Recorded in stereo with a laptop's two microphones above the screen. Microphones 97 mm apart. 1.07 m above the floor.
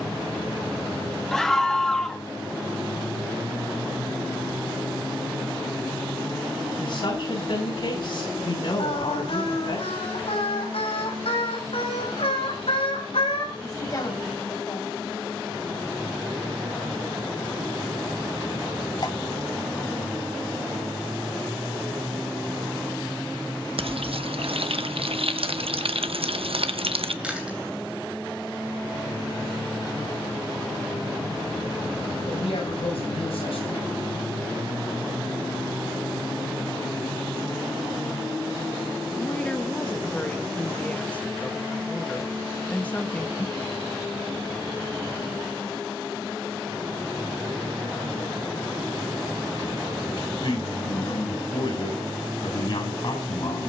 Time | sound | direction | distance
1.3 | a scream | 5° left (ahead or behind) | 1.5 m
6.8 | a woman speaking | 55° left (ahead or behind) | 8 m
8.8 | singing | 85° left | 7 m
13.6 | a woman speaking | 35° left (ahead or behind) | 6.5 m
19.0 | dripping | 50° left (ahead or behind) | 1.8 m
23.8 | frying | 75° right (ahead or behind) | 0.9 m
27.2 | chewing | 10° right (ahead or behind) | 3 m
32.3 | a man speaking | 75° left (ahead or behind) | 7.5 m
39.1 | a woman speaking | 15° left (ahead or behind) | 1.0 m
43.4 | a snare drum | 20° right (ahead or behind) | 2 m
50.1 | a man speaking | 55° left (ahead or behind) | 7.5 m